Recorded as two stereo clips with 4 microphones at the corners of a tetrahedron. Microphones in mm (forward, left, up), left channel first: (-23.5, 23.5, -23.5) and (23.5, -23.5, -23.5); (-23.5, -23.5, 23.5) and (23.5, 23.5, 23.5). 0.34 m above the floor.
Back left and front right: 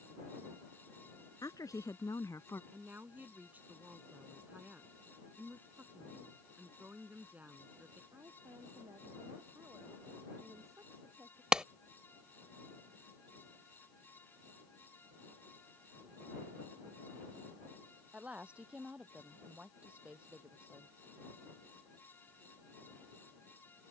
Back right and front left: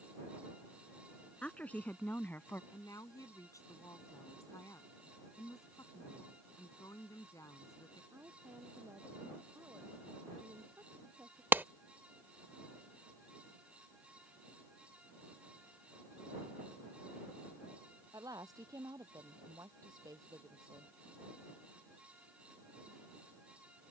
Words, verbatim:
After he had known her for... And now he had reached the wallflowers high up, and was plucking them and throwing them down so that they... I found the nuts were not ours, and in such success... At last he came out of them and wiped his face vigorously.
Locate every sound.
1.4 s a woman speaking: 160° left; by 2.6 s 175° left
2.7 s a woman speaking: 105° right
8.1 s a woman speaking: straight ahead
11.5 s a clap: 25° left
18.1 s a woman speaking: 25° left